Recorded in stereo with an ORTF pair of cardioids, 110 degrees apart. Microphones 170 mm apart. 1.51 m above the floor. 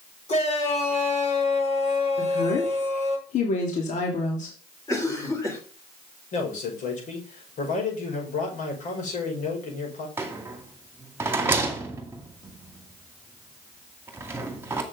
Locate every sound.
0.3 s a shout: 45° left, 6 m
2.2 s a woman speaking: 50° left, 3 m
4.9 s a cough: 20° left, 4 m
6.3 s a man speaking: 55° left, 5.5 m
10.2 s a rattle: 15° right, 2 m